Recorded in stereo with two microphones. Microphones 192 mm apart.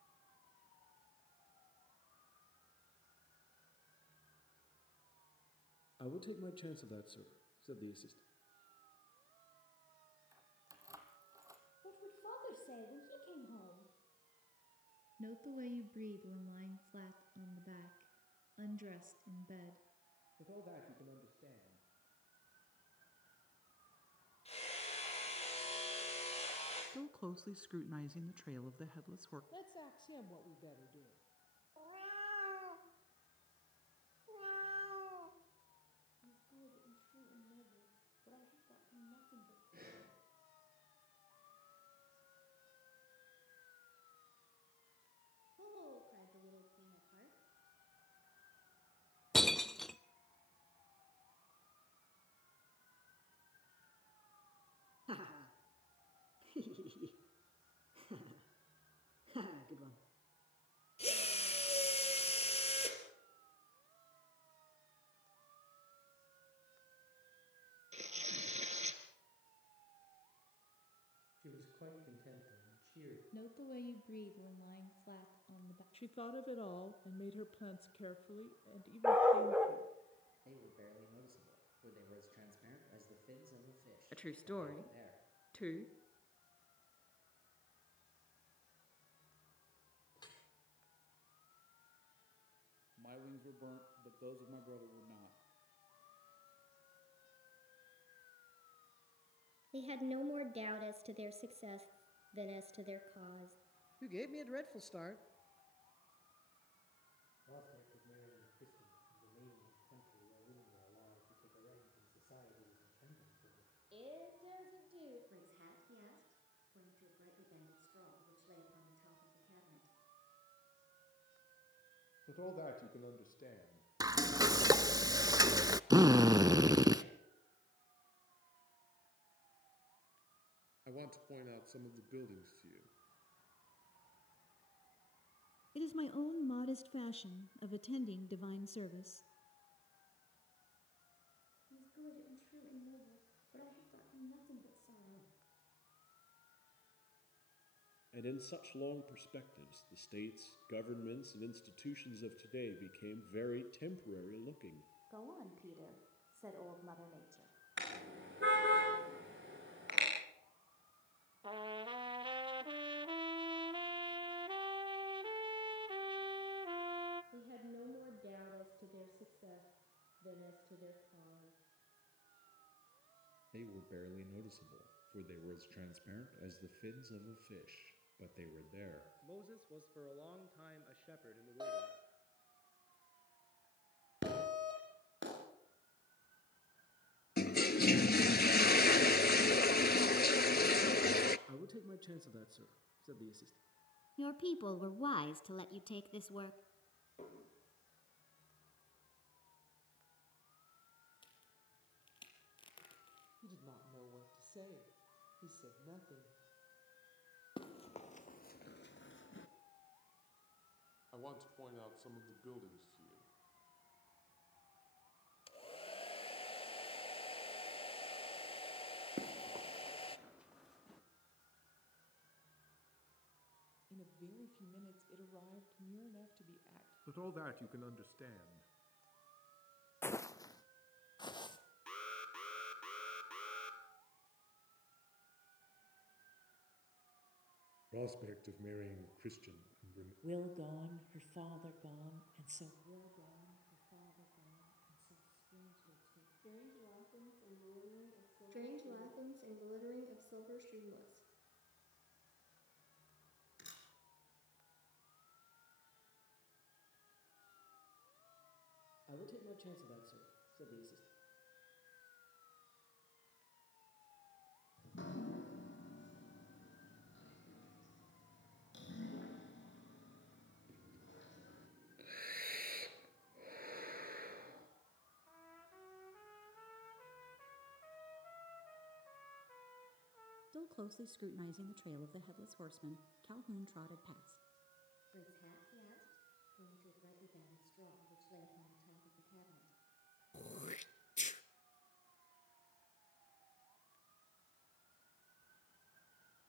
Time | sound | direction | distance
6.0 | a man speaking | 25° left (ahead or behind) | 2.5 m
10.3 | keys jangling | 15° right (ahead or behind) | 3 m
11.8 | a woman speaking | 45° left (ahead or behind) | 5.5 m
15.2 | a woman speaking | 45° right (ahead or behind) | 1.7 m
20.4 | a man speaking | 60° right (ahead or behind) | 3.5 m
24.4 | hammering | 35° left (ahead or behind) | 7 m
26.9 | a woman speaking | 5° right (ahead or behind) | 1.2 m
29.5 | a woman speaking | 25° left (ahead or behind) | 2.5 m
31.8 | a cat meowing | 30° right (ahead or behind) | 2 m
36.2 | a woman speaking | 25° left (ahead or behind) | 8 m
39.7 | breathing | 50° right (ahead or behind) | 8.5 m
45.6 | a woman speaking | 70° right (ahead or behind) | 4.5 m
49.3 | breaking glass | centre (ahead or behind) | 0.8 m
55.1 | laughter | 30° right (ahead or behind) | 1.3 m
61.0 | a drill | 30° left (ahead or behind) | 3 m
67.9 | tearing paper | 35° right (ahead or behind) | 2.0 m
71.4 | a man speaking | 65° right (ahead or behind) | 8.5 m
73.3 | a woman speaking | 55° left (ahead or behind) | 3 m
75.9 | a woman speaking | 30° left (ahead or behind) | 1.6 m
79.0 | a dog barking | 10° right (ahead or behind) | 4 m
80.5 | a man speaking | 50° right (ahead or behind) | 6 m
84.1 | a woman speaking | 5° left (ahead or behind) | 2.0 m
90.2 | dripping | 20° left (ahead or behind) | 8.5 m
93.0 | a man speaking | 50° right (ahead or behind) | 2.5 m
99.7 | a woman speaking | 35° right (ahead or behind) | 2 m
104.0 | a man speaking | centre (ahead or behind) | 1.7 m
107.5 | a man speaking | 50° left (ahead or behind) | 5.5 m
113.9 | a woman speaking | 30° right (ahead or behind) | 6 m
115.3 | a woman speaking | 75° right (ahead or behind) | 8.5 m
122.3 | a man speaking | 45° left (ahead or behind) | 4.5 m
124.0 | frying | 20° right (ahead or behind) | 0.5 m
125.9 | a drill | 20° right (ahead or behind) | 0.9 m
130.9 | a man speaking | 50° right (ahead or behind) | 2 m
135.8 | a woman speaking | 30° left (ahead or behind) | 1.2 m
141.7 | a woman speaking | 60° left (ahead or behind) | 8 m
148.1 | a man speaking | 60° left (ahead or behind) | 2 m
155.1 | a woman speaking | 15° right (ahead or behind) | 5.5 m
157.8 | a car horn | 80° right | 7.5 m
161.4 | a trumpet | 25° right (ahead or behind) | 0.6 m
167.3 | a woman speaking | 65° right (ahead or behind) | 3.5 m
173.5 | a man speaking | 55° right (ahead or behind) | 2 m
179.2 | a man speaking | 5° right (ahead or behind) | 1.6 m
181.6 | a doorbell | 25° right (ahead or behind) | 6 m
184.2 | an explosion | 80° right | 8.5 m
187.4 | a toilet flushing | 55° left (ahead or behind) | 0.8 m
191.5 | a man speaking | 20° right (ahead or behind) | 1.8 m
194.2 | a woman speaking | 30° left (ahead or behind) | 1.2 m
197.2 | dishes clattering | 35° left (ahead or behind) | 6.5 m
201.2 | a crack | 25° left (ahead or behind) | 3.5 m
203.4 | a woman speaking | 25° right (ahead or behind) | 4 m
207.6 | running footsteps | 25° left (ahead or behind) | 3 m
211.1 | a man speaking | centre (ahead or behind) | 4.5 m
215.5 | a hair dryer | 30° left (ahead or behind) | 1.1 m
219.2 | running footsteps | 60° right (ahead or behind) | 0.7 m
223.9 | a woman speaking | 5° left (ahead or behind) | 3.5 m
227.1 | a man speaking | 10° right (ahead or behind) | 1.3 m
230.0 | footsteps | 10° left (ahead or behind) | 0.6 m
231.9 | an alarm | 5° left (ahead or behind) | 2 m
237.9 | a man speaking | 55° right (ahead or behind) | 2.5 m
240.2 | a woman speaking | 40° right (ahead or behind) | 3 m
242.8 | a woman speaking | 55° right (ahead or behind) | 4.5 m
246.4 | a woman speaking | 30° left (ahead or behind) | 6.5 m
248.5 | a woman speaking | 70° right (ahead or behind) | 5 m
253.6 | a camera shutter | 80° left | 4 m
259.1 | a man speaking | 45° left (ahead or behind) | 6 m
264.8 | dripping | 80° left | 2.0 m
270.7 | breathing | 50° right (ahead or behind) | 2.5 m
275.3 | a trumpet | 5° left (ahead or behind) | 5 m
280.5 | a woman speaking | 25° right (ahead or behind) | 1.4 m
285.1 | a woman speaking | 55° left (ahead or behind) | 7 m
290.3 | throat clearing | 40° left (ahead or behind) | 0.7 m